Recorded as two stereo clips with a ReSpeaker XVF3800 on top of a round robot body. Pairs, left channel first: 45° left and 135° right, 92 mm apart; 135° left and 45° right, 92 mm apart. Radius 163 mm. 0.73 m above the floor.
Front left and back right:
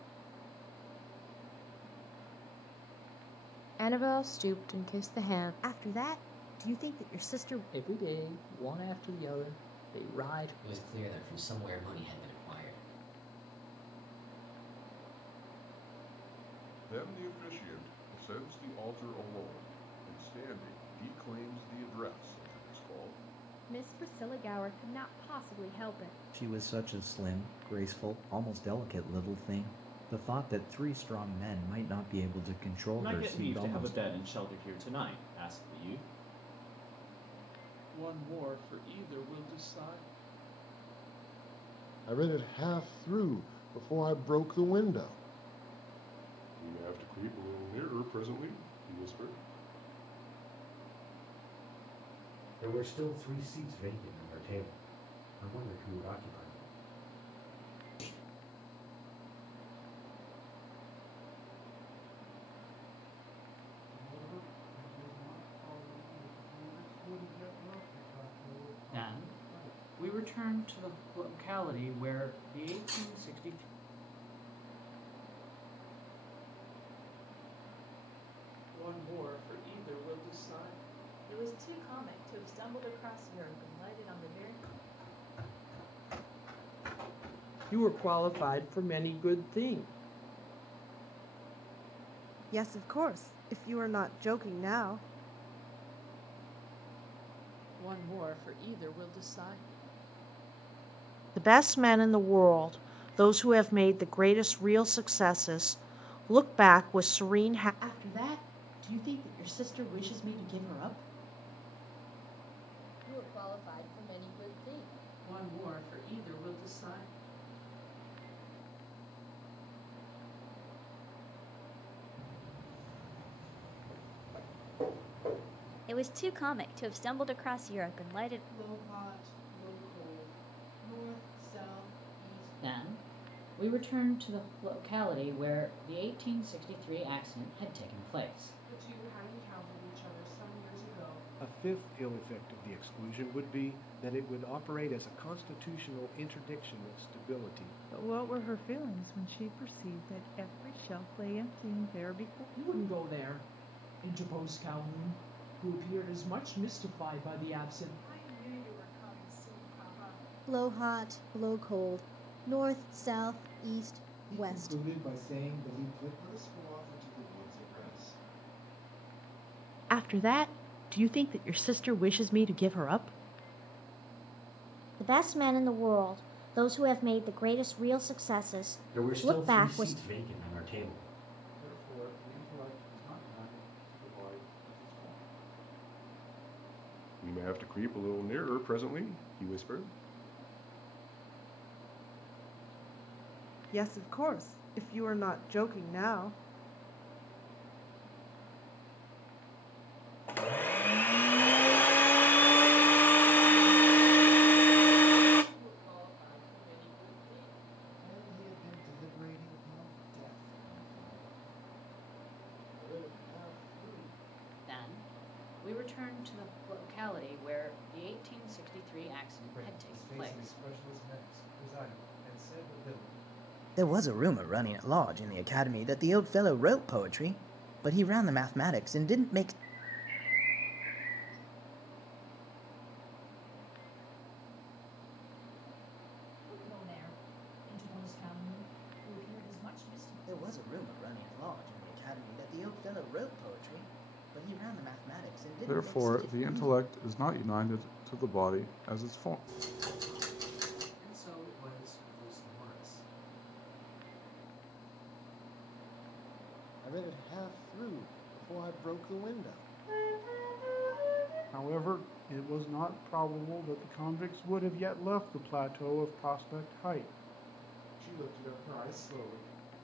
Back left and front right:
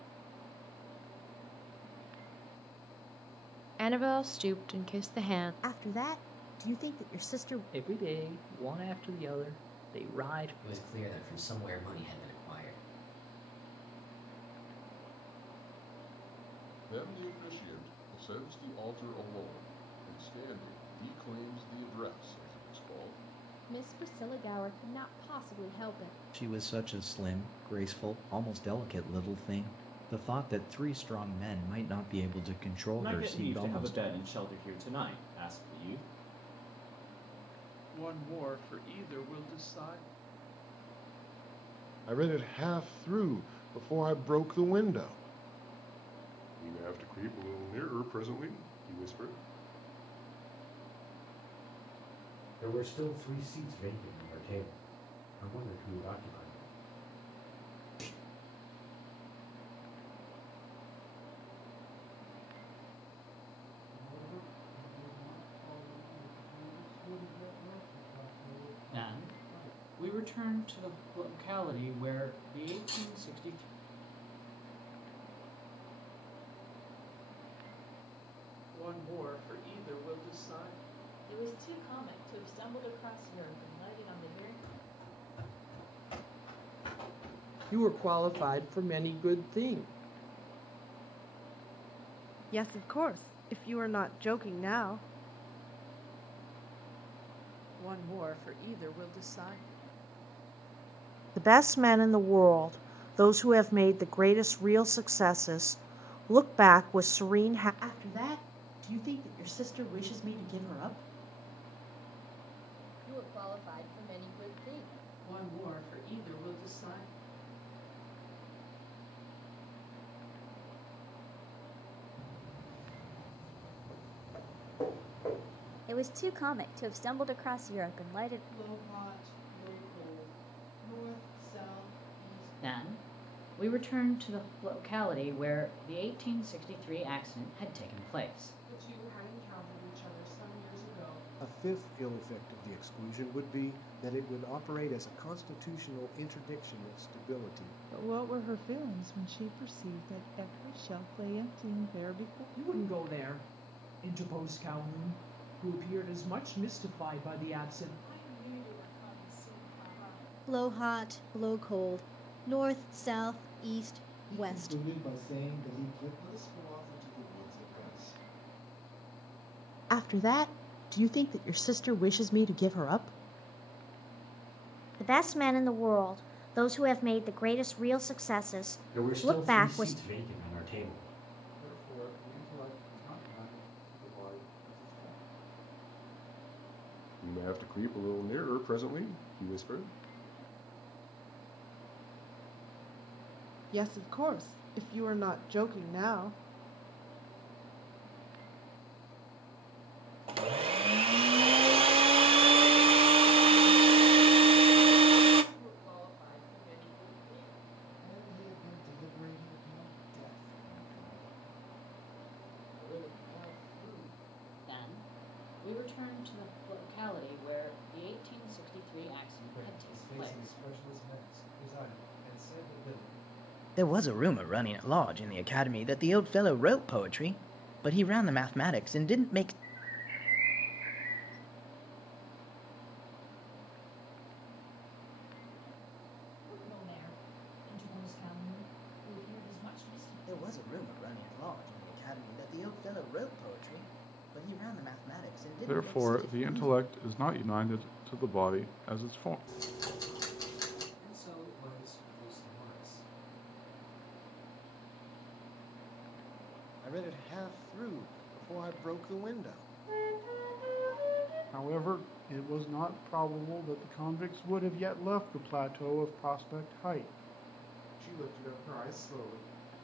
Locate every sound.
3.8 s a woman speaking: 35° left, 0.6 m
5.6 s a woman speaking: 95° left, 0.6 m
7.7 s a man speaking: 20° left, 1.0 m
10.6 s a man speaking: 165° right, 4 m
16.9 s a man speaking: 110° left, 1.5 m
23.7 s a woman speaking: 110° left, 0.7 m
26.3 s a man speaking: 120° right, 1.0 m
33.0 s a man speaking: 95° right, 1.3 m
37.9 s a woman speaking: 145° right, 1.5 m
42.1 s a man speaking: 35° left, 0.7 m
46.6 s a man speaking: 130° right, 1.8 m
52.6 s a man speaking: 165° right, 3.5 m
58.0 s a clunk: 45° left, 0.7 m
63.9 s a man speaking: 150° left, 5 m
68.9 s a man speaking: 65° right, 2 m
72.7 s cutlery clinking: 160° left, 5.5 m
78.7 s a woman speaking: 125° right, 4 m
81.3 s a woman speaking: 170° left, 3 m
84.6 s running footsteps: 155° left, 2.5 m; by 88.6 s 175° left, 6 m
87.7 s a woman speaking: 5° right, 1.0 m
92.5 s a woman speaking: 160° right, 0.6 m
97.8 s a woman speaking: 95° right, 0.9 m
101.4 s a woman speaking: 60° right, 0.5 m
107.8 s a woman speaking: 95° right, 1.9 m
113.1 s a woman speaking: straight ahead, 1.5 m
115.2 s a woman speaking: 175° left, 6.5 m
122.2 s footsteps: 145° right, 2 m; by 125.8 s 165° right, 4 m
125.9 s a woman speaking: 50° right, 0.6 m
128.5 s a woman speaking: 175° left, 6 m
132.6 s a man speaking: 145° right, 1.4 m
138.7 s a woman speaking: 175° right, 6 m
141.4 s a man speaking: 110° left, 1.1 m
147.9 s a woman speaking: 25° right, 0.6 m
152.6 s a woman speaking: 95° right, 1.4 m
158.0 s a woman speaking: 160° left, 4.5 m
160.5 s a woman speaking: 135° right, 0.8 m
164.3 s a man speaking: 170° left, 2.5 m
166.2 s a man speaking: 165° right, 7 m
169.9 s a woman speaking: 155° left, 0.6 m
175.0 s a woman speaking: 145° right, 0.6 m
178.9 s a man speaking: 175° right, 6.5 m
181.6 s a man speaking: 175° right, 5.5 m
187.2 s a man speaking: 120° left, 1.0 m
193.7 s a woman speaking: 15° right, 0.9 m
200.3 s a blender: 25° right, 0.7 m
205.5 s a woman speaking: 140° right, 4.5 m
208.0 s a man speaking: 175° right, 7 m
212.8 s a man speaking: straight behind, 4 m
214.7 s a man speaking: 135° left, 1.8 m
219.5 s a man speaking: 155° left, 5.5 m
223.8 s a man speaking: 155° right, 0.7 m
229.6 s a bird: 105° right, 1.8 m
236.4 s a woman speaking: 170° left, 6 m
240.3 s a man speaking: straight behind, 1.8 m
245.7 s a man speaking: 70° left, 0.7 m
249.5 s ticking: straight behind, 3.5 m
251.0 s a man speaking: 150° left, 6 m
256.8 s a man speaking: 50° left, 1.0 m
259.9 s a flute: 80° right, 1.7 m
261.5 s a man speaking: 85° left, 1.1 m
268.0 s a man speaking: 140° right, 2.5 m